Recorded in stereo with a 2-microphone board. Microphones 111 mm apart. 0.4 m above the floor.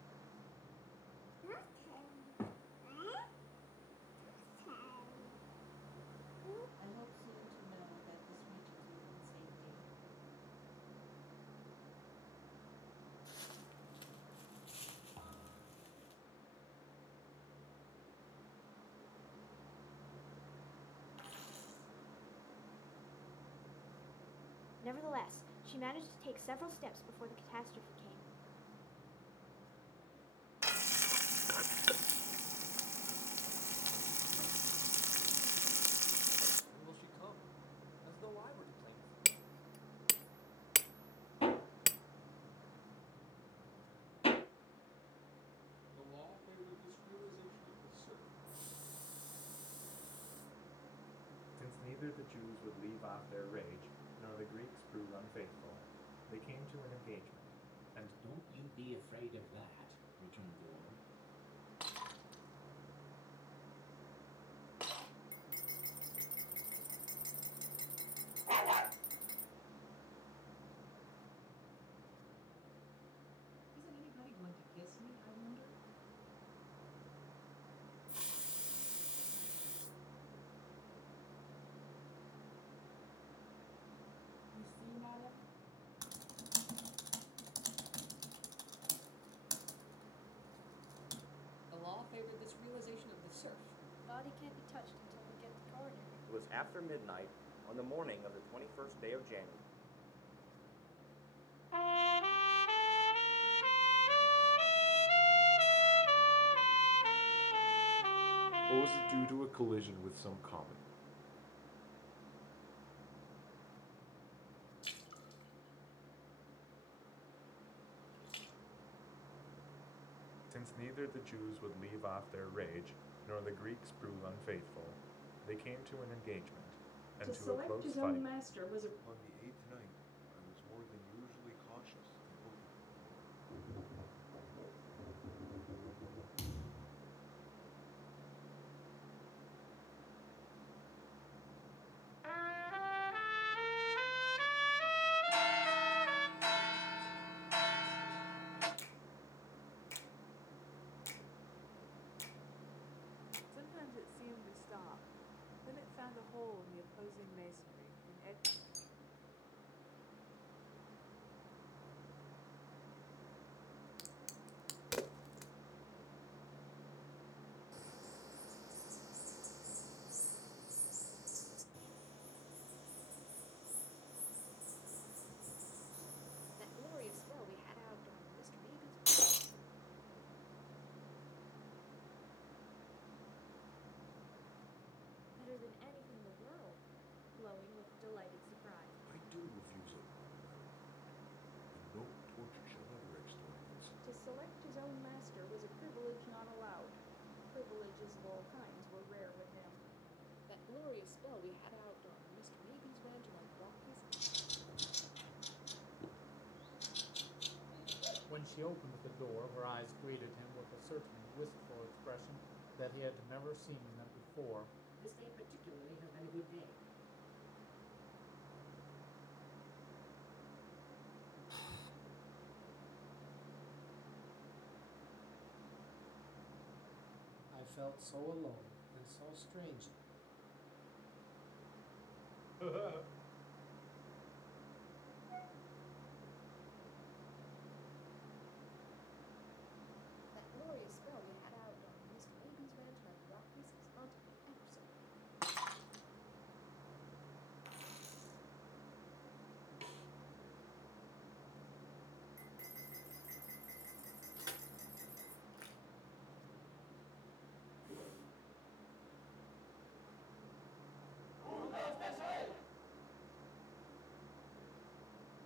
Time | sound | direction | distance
1.4 | a child speaking | 20° left (ahead or behind) | 1.0 m
6.8 | a woman speaking | 65° right (ahead or behind) | 3 m
13.2 | footsteps | 35° left (ahead or behind) | 1.9 m
15.2 | a thud | 65° right (ahead or behind) | 2 m
21.2 | a dropped coin | 75° right (ahead or behind) | 6 m
24.8 | a woman speaking | 10° left (ahead or behind) | 1.2 m
30.6 | frying | 25° right (ahead or behind) | 0.5 m
36.7 | a man speaking | 45° left (ahead or behind) | 1.6 m
39.2 | hammering | centre (ahead or behind) | 0.6 m
41.4 | hammering | 65° left (ahead or behind) | 2.5 m
46.0 | a man speaking | 55° right (ahead or behind) | 7 m
48.5 | a hiss | 45° right (ahead or behind) | 3.5 m
51.6 | a man speaking | 5° left (ahead or behind) | 2.5 m
58.2 | a man speaking | 60° right (ahead or behind) | 5.5 m
61.8 | breaking glass | 15° right (ahead or behind) | 4 m
65.3 | cutlery clinking | 45° right (ahead or behind) | 0.7 m
68.5 | a dog barking | 80° right | 1.1 m
73.8 | a woman speaking | 10° right (ahead or behind) | 5 m
78.1 | a hiss | 10° right (ahead or behind) | 0.9 m
84.5 | a woman speaking | 65° right (ahead or behind) | 5.5 m
86.0 | typing on a keyboard | 35° right (ahead or behind) | 1.4 m
91.7 | a man speaking | 70° right (ahead or behind) | 2 m
94.0 | a woman speaking | centre (ahead or behind) | 2.5 m
96.3 | a man speaking | 25° right (ahead or behind) | 1.1 m
101.7 | a trumpet | 80° left | 0.7 m
108.7 | a man speaking | 15° right (ahead or behind) | 1.2 m
114.8 | a splash | 55° left (ahead or behind) | 2.5 m
120.5 | a man speaking | 5° right (ahead or behind) | 1.5 m
127.2 | a woman speaking | 30° right (ahead or behind) | 4.5 m
129.0 | a man speaking | 10° right (ahead or behind) | 1.7 m
133.5 | tapping | 70° right (ahead or behind) | 4 m
136.4 | a thud | 80° left | 1.7 m
142.2 | a trumpet | centre (ahead or behind) | 1.4 m
145.3 | a bell | 20° right (ahead or behind) | 3.5 m
148.8 | a finger snap | 25° left (ahead or behind) | 0.6 m
153.5 | a woman speaking | 25° right (ahead or behind) | 0.9 m
158.4 | breaking glass | 85° right | 2.5 m
164.0 | a crack | centre (ahead or behind) | 1.3 m
167.7 | a bird | 30° right (ahead or behind) | 1.0 m
171.7 | a bird | 65° right (ahead or behind) | 4.5 m
176.6 | a woman speaking | centre (ahead or behind) | 1.7 m
179.1 | breaking glass | 85° left | 1.9 m
185.4 | a woman speaking | 5° left (ahead or behind) | 1.1 m
189.1 | a man speaking | 15° left (ahead or behind) | 1.4 m
194.0 | a woman speaking | 35° right (ahead or behind) | 1.0 m
200.5 | a woman speaking | 55° left (ahead or behind) | 1.2 m
204.1 | a bird | 85° left | 2 m
208.3 | a man speaking | 30° left (ahead or behind) | 1.4 m
215.0 | a man speaking | 20° right (ahead or behind) | 6 m
221.5 | breathing | 40° left (ahead or behind) | 1.1 m
227.5 | a man speaking | 55° right (ahead or behind) | 1.8 m
232.6 | laughter | 5° right (ahead or behind) | 2.5 m
235.3 | a flute | 50° right (ahead or behind) | 6.5 m
240.3 | a woman speaking | 30° left (ahead or behind) | 2 m
245.4 | breaking glass | 25° right (ahead or behind) | 3.5 m
247.7 | a dropped coin | 80° right | 2.5 m
249.8 | a snare drum | 80° right | 1.6 m
252.4 | cutlery clinking | 30° right (ahead or behind) | 3.5 m
254.4 | crushing | 35° right (ahead or behind) | 3.5 m
257.8 | a whoosh | 20° right (ahead or behind) | 3.5 m
261.4 | a shout | centre (ahead or behind) | 3 m